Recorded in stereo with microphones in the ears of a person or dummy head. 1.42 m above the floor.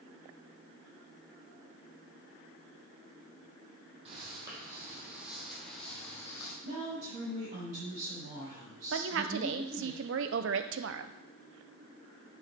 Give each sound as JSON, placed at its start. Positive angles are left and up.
{"t": 4.0, "sound": "footsteps", "side_deg": -35, "distance_m": 3.0}
{"t": 6.6, "sound": "a woman speaking", "side_deg": -45, "distance_m": 5.0}
{"t": 8.9, "sound": "a woman speaking", "side_deg": -70, "distance_m": 0.6}